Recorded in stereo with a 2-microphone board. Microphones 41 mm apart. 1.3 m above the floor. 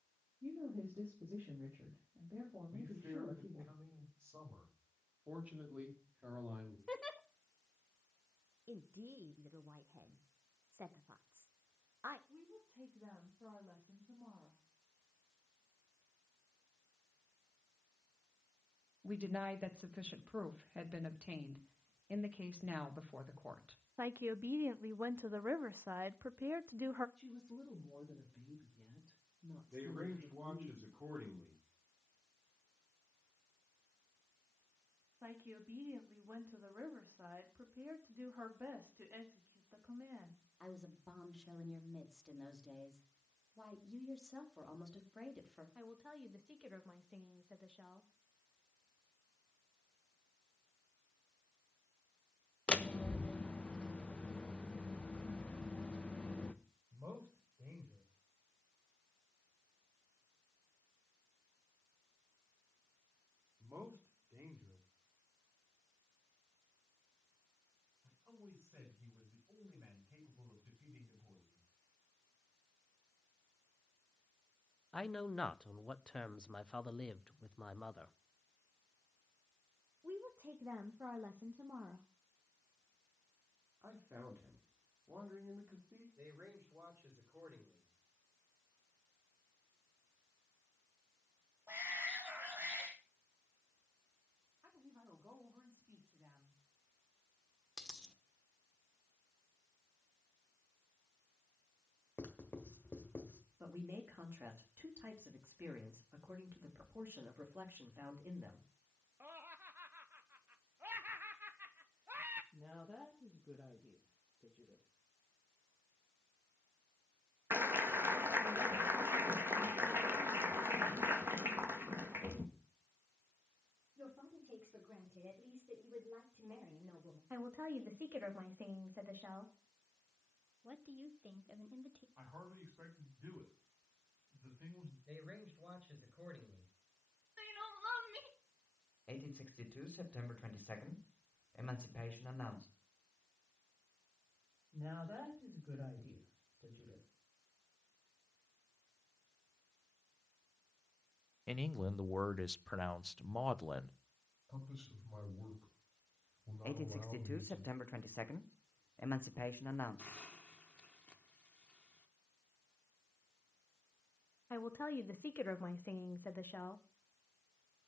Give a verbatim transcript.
You know his disposition, Richard, and therefore may be sure he will. Coming summer. Fortunately, Caroline. Indeed, little white hen, said the fox. I. We will take them for our lesson tomorrow. We denied that sufficient proof had been obtained in the case now before the court. Psyche obediently went to the riverside, prepared to do her... She was little more than a baby yet. Not they arranged watches accordingly. Psyche obediently went to the riverside, prepared to do her best to execute the command. I was a bombshell in your midst in those days. Why, you yourself were almost afraid at first. I will tell you the secret of my singing, said the shell. Most dangerous. Most dangerous. I always said he was the only man capable of defeating Napoleon. I know not on what terms my father lived with my mother. We will take them for our lesson tomorrow. I found him, wandering in the cathedral. They arranged watches accordingly. I believe I will go over and speak to them. But we may contrast two types of experience according to the proportion of reflection found in them. Now that is a good idea, said Judith. Your father takes for granted, at least, that you would like to marry a nobleman. I will tell you the secret of my singing, said the shell. What do you think of an invitation? I hardly expected to do it. The thing was... They arranged watches accordingly. They don't love me! eighteen sixty-two, September twenty-second. Emancipation announced. Now that is a good idea, said Judith. In England, the word is pronounced maudlin. Purpose of my work. eighteen sixty-two, September twenty-second. Emancipation announced. I will tell you the secret of my singing, said the shell.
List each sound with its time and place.
0.4 s a woman speaking: 80° right, 3.5 m
2.7 s a man speaking: 85° right, 6 m
5.3 s a man speaking: 40° right (ahead or behind), 3.5 m
6.9 s a giggle: 20° left (ahead or behind), 1.4 m
8.7 s a woman speaking: 75° right (ahead or behind), 1.0 m
12.3 s a woman speaking: 35° right (ahead or behind), 2.5 m
19.0 s a woman speaking: 30° right (ahead or behind), 1.7 m
24.0 s a woman speaking: 65° right (ahead or behind), 0.5 m
27.2 s a woman speaking: 5° right (ahead or behind), 3 m
29.7 s a man speaking: 70° right (ahead or behind), 3.5 m
35.2 s a woman speaking: 55° right (ahead or behind), 2.5 m
40.6 s a woman speaking: 10° right (ahead or behind), 3 m
45.8 s a woman speaking: 20° right (ahead or behind), 1.9 m
52.7 s a door slam: 30° left (ahead or behind), 0.9 m
56.9 s a man speaking: 80° right, 6.5 m
63.6 s a man speaking: 80° right, 3 m
68.0 s a man speaking: 80° right, 6 m
74.9 s a man speaking: 20° left (ahead or behind), 0.6 m
80.0 s a woman speaking: 60° right (ahead or behind), 1.1 m
83.8 s a man speaking: 75° right (ahead or behind), 3.5 m
86.2 s a man speaking: 85° right, 6.5 m
91.7 s a shout: 65° right (ahead or behind), 3 m
94.6 s a woman speaking: 80° right, 3.5 m
97.8 s a dropped coin: 15° left (ahead or behind), 1.2 m
102.2 s writing: 40° left (ahead or behind), 1.7 m
103.6 s a man speaking: 70° right (ahead or behind), 3 m
109.2 s laughter: 55° right (ahead or behind), 0.6 m
112.5 s a woman speaking: 30° right (ahead or behind), 2 m
117.5 s a clap: 80° right, 1.8 m
124.0 s a woman speaking: 85° right, 5 m
127.3 s a woman speaking: 50° right (ahead or behind), 2 m
130.6 s a woman speaking: 35° right (ahead or behind), 1.1 m
132.2 s a man speaking: 65° right (ahead or behind), 5.5 m
135.1 s a man speaking: 30° right (ahead or behind), 5.5 m
137.4 s crying: 40° right (ahead or behind), 5 m
139.1 s a man speaking: 25° left (ahead or behind), 3.5 m
144.7 s a woman speaking: 65° right (ahead or behind), 5.5 m
151.5 s a man speaking: 15° left (ahead or behind), 0.6 m
154.5 s a man speaking: 5° right (ahead or behind), 5 m
156.6 s a man speaking: 60° left (ahead or behind), 1.0 m
160.0 s a hiss: 30° left (ahead or behind), 1.6 m
164.5 s a woman speaking: 55° left (ahead or behind), 1.2 m